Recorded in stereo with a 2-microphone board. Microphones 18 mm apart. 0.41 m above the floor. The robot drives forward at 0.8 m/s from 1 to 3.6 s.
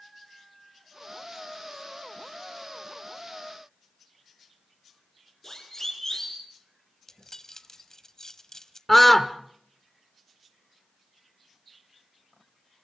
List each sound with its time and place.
5.4 s a siren: 20° left (ahead or behind), 9 m; by 6.5 s 10° left (ahead or behind), 9 m
7.1 s keys jangling: 35° left (ahead or behind), 1.4 m
8.9 s a scream: 10° left (ahead or behind), 1.0 m